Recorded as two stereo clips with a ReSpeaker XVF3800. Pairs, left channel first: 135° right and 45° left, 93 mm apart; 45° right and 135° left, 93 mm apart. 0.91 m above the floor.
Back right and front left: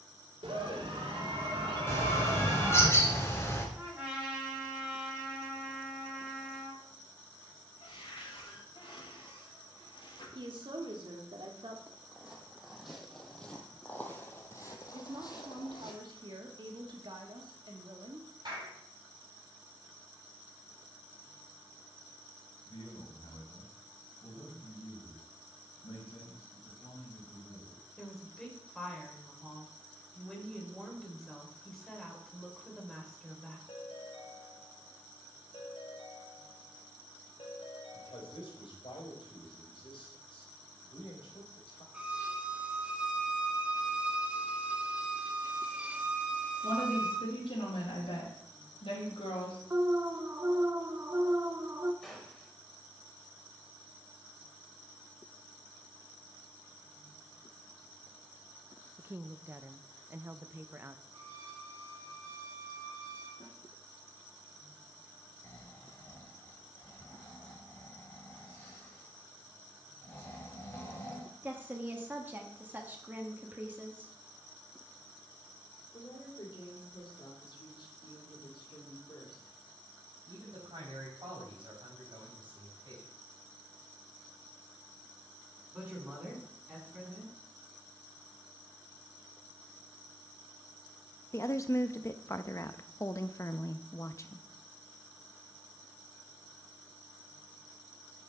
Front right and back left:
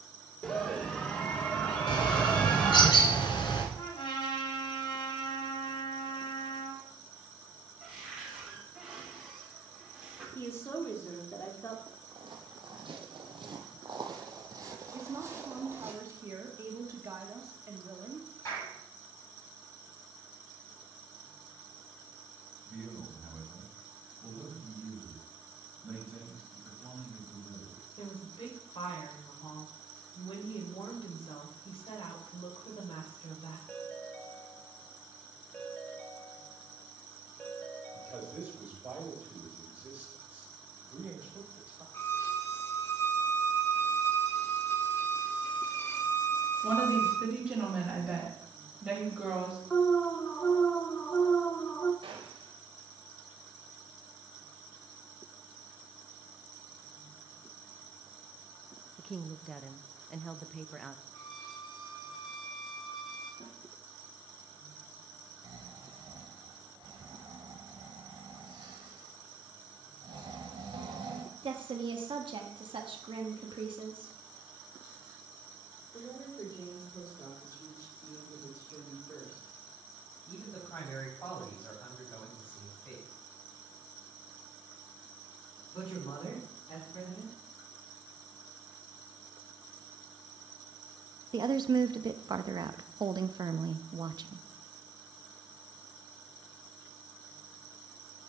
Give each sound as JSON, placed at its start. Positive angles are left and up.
{"t": 0.4, "sound": "a scream", "azimuth_deg": 35, "distance_m": 2.0}
{"t": 1.9, "sound": "a bird", "azimuth_deg": -75, "distance_m": 2.5}
{"t": 3.8, "sound": "a trumpet", "azimuth_deg": -25, "distance_m": 4.5}
{"t": 7.8, "sound": "a cupboard door", "azimuth_deg": -145, "distance_m": 3.5}
{"t": 10.3, "sound": "a woman speaking", "azimuth_deg": 15, "distance_m": 1.7}
{"t": 11.9, "sound": "footsteps", "azimuth_deg": 120, "distance_m": 2.0}
{"t": 14.9, "sound": "a woman speaking", "azimuth_deg": 80, "distance_m": 1.6}
{"t": 18.4, "sound": "a clap", "azimuth_deg": 10, "distance_m": 6.0}
{"t": 22.7, "sound": "a man speaking", "azimuth_deg": -135, "distance_m": 4.0}
{"t": 28.0, "sound": "a woman speaking", "azimuth_deg": -50, "distance_m": 3.0}
{"t": 33.7, "sound": "a ringtone", "azimuth_deg": -120, "distance_m": 3.5}
{"t": 37.9, "sound": "a man speaking", "azimuth_deg": -155, "distance_m": 4.0}
{"t": 41.9, "sound": "a violin", "azimuth_deg": -15, "distance_m": 1.0}
{"t": 46.6, "sound": "a woman speaking", "azimuth_deg": -145, "distance_m": 4.0}
{"t": 49.7, "sound": "an alarm", "azimuth_deg": 10, "distance_m": 0.7}
{"t": 52.0, "sound": "a gunshot", "azimuth_deg": 135, "distance_m": 2.0}
{"t": 59.0, "sound": "a woman speaking", "azimuth_deg": 35, "distance_m": 0.5}
{"t": 61.1, "sound": "a violin", "azimuth_deg": -15, "distance_m": 3.5}
{"t": 63.4, "sound": "a snare drum", "azimuth_deg": 5, "distance_m": 6.0}
{"t": 65.4, "sound": "snoring", "azimuth_deg": 165, "distance_m": 2.0}
{"t": 71.4, "sound": "a woman speaking", "azimuth_deg": 115, "distance_m": 1.2}
{"t": 75.9, "sound": "a woman speaking", "azimuth_deg": -105, "distance_m": 3.0}
{"t": 80.3, "sound": "a man speaking", "azimuth_deg": 20, "distance_m": 5.0}
{"t": 85.7, "sound": "a man speaking", "azimuth_deg": -20, "distance_m": 6.5}
{"t": 91.3, "sound": "a woman speaking", "azimuth_deg": 170, "distance_m": 0.6}